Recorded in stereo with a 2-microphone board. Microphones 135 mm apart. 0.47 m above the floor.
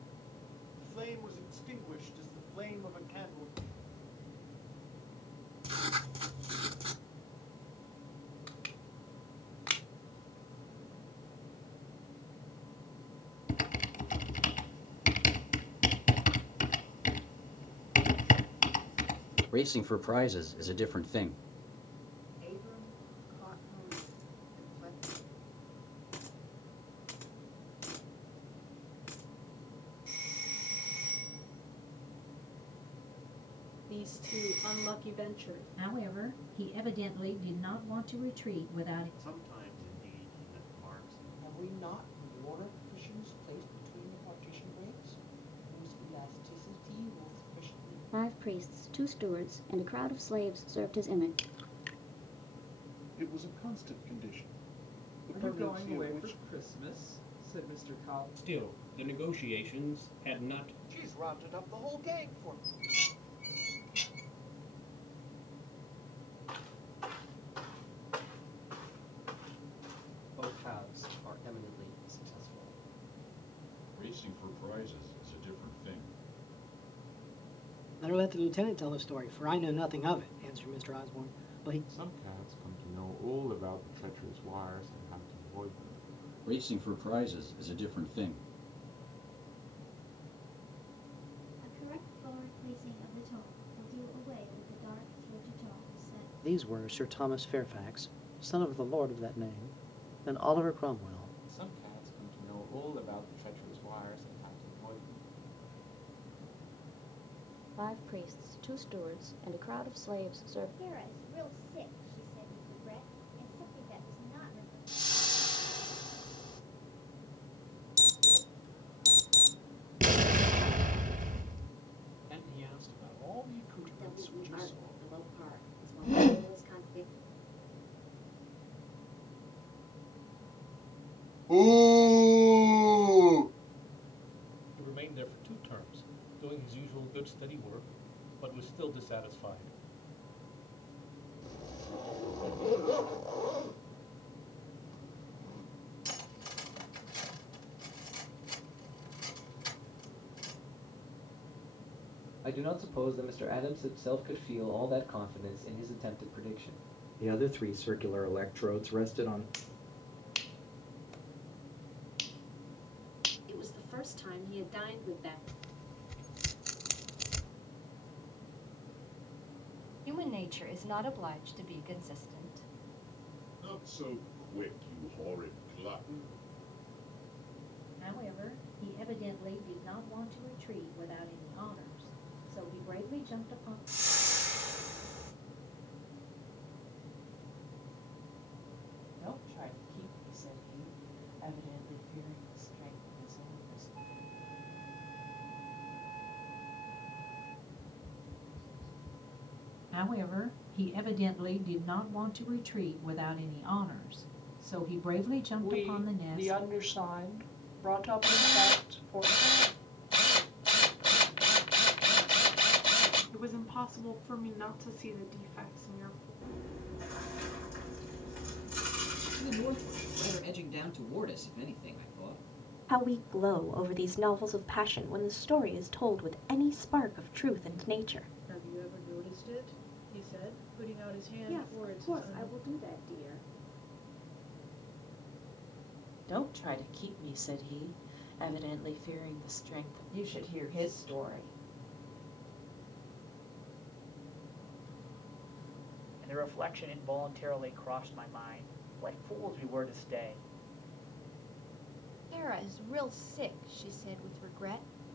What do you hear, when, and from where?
0.8 s a man speaking: 20° right (ahead or behind), 3 m; by 3.5 s 25° left (ahead or behind), 3 m
3.6 s a thud: 10° right (ahead or behind), 2.5 m
5.6 s writing: 40° right (ahead or behind), 1.0 m
8.5 s crushing: 10° left (ahead or behind), 1.7 m
13.5 s typing on a keyboard: 75° left (ahead or behind), 0.7 m
19.5 s a man speaking: 25° left (ahead or behind), 0.8 m
22.4 s a woman speaking: centre (ahead or behind), 6 m
23.9 s a dropped coin: 15° left (ahead or behind), 2 m
30.1 s a doorbell: 35° left (ahead or behind), 3 m
33.9 s a woman speaking: 20° left (ahead or behind), 3.5 m
35.8 s a woman speaking: 30° right (ahead or behind), 5.5 m
39.2 s a man speaking: centre (ahead or behind), 4 m
41.4 s a woman speaking: 40° left (ahead or behind), 2.5 m
48.1 s a woman speaking: 35° right (ahead or behind), 1.1 m
51.4 s a crack: 10° left (ahead or behind), 0.5 m
53.2 s a man speaking: 20° right (ahead or behind), 7 m
55.3 s a woman speaking: 40° right (ahead or behind), 2.5 m
58.4 s a man speaking: 55° left (ahead or behind), 4 m
60.9 s a woman speaking: 30° right (ahead or behind), 1.4 m
62.6 s dishes clattering: 60° left (ahead or behind), 2.0 m
66.5 s footsteps: 5° left (ahead or behind), 5.5 m; by 71.2 s 40° right (ahead or behind), 6 m
70.4 s a man speaking: 15° right (ahead or behind), 5 m
74.0 s a man speaking: 30° left (ahead or behind), 3.5 m
78.0 s a man speaking: 5° left (ahead or behind), 0.9 m
81.9 s a man speaking: 35° right (ahead or behind), 1.2 m
86.5 s a man speaking: 45° right (ahead or behind), 4 m
91.6 s a woman speaking: 20° right (ahead or behind), 5.5 m
96.4 s a man speaking: 5° left (ahead or behind), 0.7 m
101.5 s a man speaking: 40° left (ahead or behind), 1.6 m
107.8 s a woman speaking: 30° right (ahead or behind), 0.9 m
110.8 s a woman speaking: 15° right (ahead or behind), 6 m
114.9 s a whoosh: 35° left (ahead or behind), 0.7 m
118.0 s an alarm: 25° right (ahead or behind), 0.8 m
120.0 s an explosion: 80° right, 0.5 m
122.3 s a man speaking: 15° right (ahead or behind), 1.9 m
124.0 s a woman speaking: 10° right (ahead or behind), 7 m
126.0 s a whoosh: 65° left (ahead or behind), 0.9 m
131.5 s a shout: 35° right (ahead or behind), 1.8 m
134.8 s a man speaking: 50° left (ahead or behind), 1.2 m
141.4 s a zipper: 30° left (ahead or behind), 1.5 m
146.1 s cutlery clinking: 35° left (ahead or behind), 3 m
152.4 s a man speaking: 35° right (ahead or behind), 1.8 m
157.2 s a man speaking: 20° left (ahead or behind), 1.3 m
159.5 s a finger snap: centre (ahead or behind), 0.9 m
163.5 s a woman speaking: 5° right (ahead or behind), 6.5 m
165.5 s tearing paper: 5° left (ahead or behind), 0.5 m
170.1 s a woman speaking: 20° right (ahead or behind), 3 m
173.6 s a man speaking: 35° right (ahead or behind), 4.5 m
178.0 s a woman speaking: 15° left (ahead or behind), 2 m
183.9 s a whoosh: 15° right (ahead or behind), 1.6 m
189.2 s a woman speaking: 25° right (ahead or behind), 3.5 m
193.9 s a flute: 10° right (ahead or behind), 7 m
197.7 s tapping: 30° right (ahead or behind), 5 m
199.9 s a woman speaking: 35° right (ahead or behind), 3 m
205.6 s a woman speaking: 5° right (ahead or behind), 3 m
208.2 s a drill: 40° left (ahead or behind), 1.7 m
213.3 s a woman speaking: 5° left (ahead or behind), 4.5 m
216.4 s chewing: 15° right (ahead or behind), 7 m
219.4 s a man speaking: 50° left (ahead or behind), 3.5 m
222.9 s a woman speaking: 15° left (ahead or behind), 0.9 m
228.5 s a woman speaking: 10° right (ahead or behind), 5.5 m
231.5 s a woman speaking: 10° left (ahead or behind), 4.5 m
236.3 s a woman speaking: 25° left (ahead or behind), 1.5 m
240.1 s a woman speaking: 30° right (ahead or behind), 2.5 m
246.2 s a man speaking: 20° right (ahead or behind), 2 m
252.3 s a woman speaking: 35° right (ahead or behind), 1.4 m